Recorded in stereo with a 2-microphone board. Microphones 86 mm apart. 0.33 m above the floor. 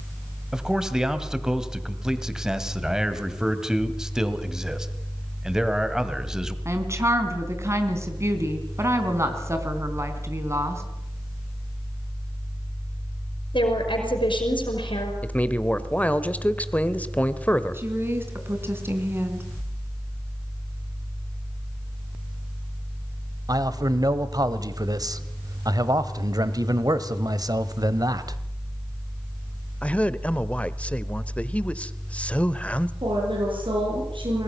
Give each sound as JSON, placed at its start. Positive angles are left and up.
{"t": 0.5, "sound": "a man speaking", "side_deg": -5, "distance_m": 2.0}
{"t": 6.7, "sound": "a woman speaking", "side_deg": -35, "distance_m": 3.5}
{"t": 13.5, "sound": "a woman speaking", "side_deg": 75, "distance_m": 5.5}
{"t": 15.2, "sound": "a man speaking", "side_deg": 20, "distance_m": 1.3}
{"t": 17.7, "sound": "a woman speaking", "side_deg": -25, "distance_m": 3.5}
{"t": 23.5, "sound": "a man speaking", "side_deg": -45, "distance_m": 1.3}
{"t": 29.8, "sound": "a man speaking", "side_deg": 15, "distance_m": 0.8}
{"t": 33.0, "sound": "a woman speaking", "side_deg": -80, "distance_m": 9.0}